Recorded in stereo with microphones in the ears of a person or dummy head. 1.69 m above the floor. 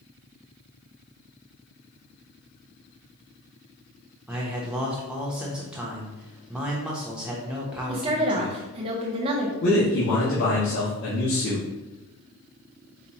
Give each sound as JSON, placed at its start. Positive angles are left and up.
{"t": 4.3, "sound": "a man speaking", "side_deg": -10, "distance_m": 0.7}
{"t": 7.9, "sound": "a woman speaking", "side_deg": -35, "distance_m": 0.7}
{"t": 9.6, "sound": "a man speaking", "side_deg": 70, "distance_m": 1.1}